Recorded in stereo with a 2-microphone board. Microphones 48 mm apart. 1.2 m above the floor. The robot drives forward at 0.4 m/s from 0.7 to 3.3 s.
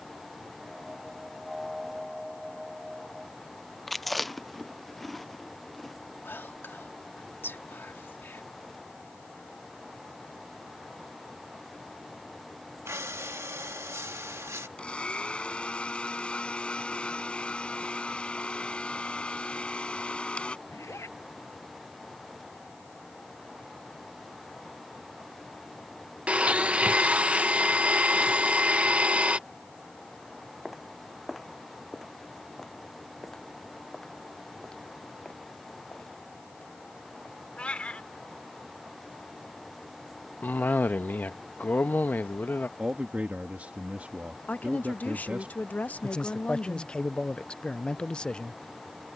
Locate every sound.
3.9 s chewing: 5° left (ahead or behind)
6.2 s whispering: 50° left (ahead or behind)
12.8 s breathing: 75° right (ahead or behind)
14.8 s a blender: 25° left (ahead or behind)
20.7 s a zipper: 75° left (ahead or behind)
26.3 s a blender: 25° right (ahead or behind)
30.6 s footsteps: 5° right (ahead or behind); by 37.3 s 30° left (ahead or behind)
37.6 s a cat meowing: 25° left (ahead or behind)
40.4 s a cough: 40° left (ahead or behind)
42.8 s a man speaking: 30° right (ahead or behind)
44.5 s a woman speaking: 35° left (ahead or behind)
46.0 s a man speaking: 20° left (ahead or behind)